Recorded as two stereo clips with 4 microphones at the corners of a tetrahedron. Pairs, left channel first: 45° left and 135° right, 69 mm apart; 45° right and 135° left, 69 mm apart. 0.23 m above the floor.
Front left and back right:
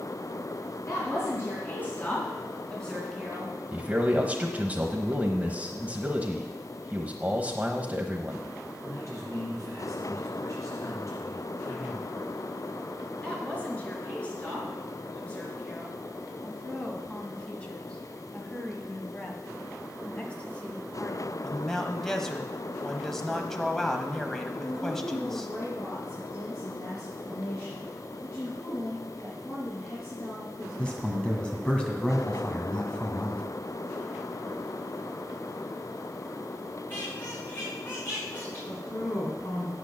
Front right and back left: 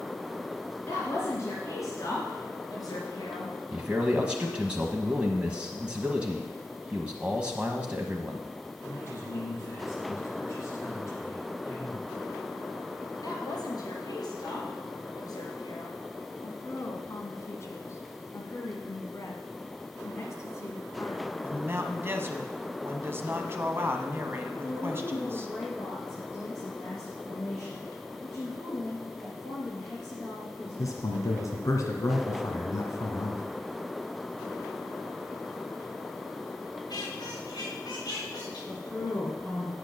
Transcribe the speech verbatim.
That wasn't your Aesop, observed Carol. He fairly outstripped himself in willingness and civility. He was all smiles to everyone. That wasn't your Aesop, observed Carol. A throw upon the features, a hurry in the breath, an ecstasy of heart. In the mountain desert, one does not draw out a narrator with questions. Great lots of ways of transformation, to whom that formed an hexagon. At this point, there was a burst of rifle fire not far off.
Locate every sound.
0.9 s a woman speaking: 10° left, 3 m; by 3.6 s 45° right, 4 m
3.7 s a man speaking: 175° right, 1.1 m
8.8 s a man speaking: 5° left, 6 m
13.2 s a woman speaking: 25° right, 3.5 m
16.4 s a woman speaking: 20° right, 1.6 m
21.4 s a man speaking: 125° left, 1.2 m
24.6 s a woman speaking: 20° left, 4.5 m
30.8 s a man speaking: 25° right, 2.5 m
36.9 s a squeak: 15° right, 6 m
38.7 s a woman speaking: 20° left, 2.5 m